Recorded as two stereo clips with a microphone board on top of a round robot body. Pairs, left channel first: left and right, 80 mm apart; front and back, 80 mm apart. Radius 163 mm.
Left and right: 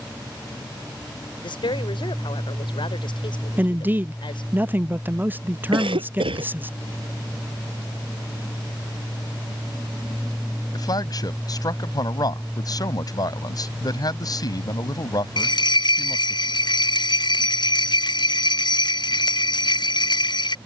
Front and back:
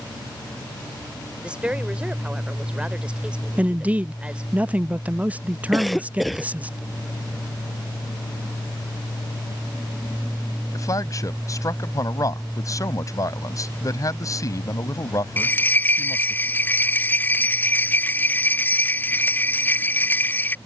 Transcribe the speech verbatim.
This very reserve, however, was rather distasteful. And indeed, as nothing but the most determined skepticism. The flagship struck upon a rock with so much violence that had the sea been a little rougher, she must have...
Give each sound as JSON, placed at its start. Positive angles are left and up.
{"t": 1.4, "sound": "a woman speaking", "azimuth_deg": 105}
{"t": 3.6, "sound": "a man speaking", "azimuth_deg": -130}
{"t": 5.7, "sound": "a cough", "azimuth_deg": -90}
{"t": 10.7, "sound": "a man speaking", "azimuth_deg": 50}
{"t": 15.4, "sound": "a bell", "azimuth_deg": 65}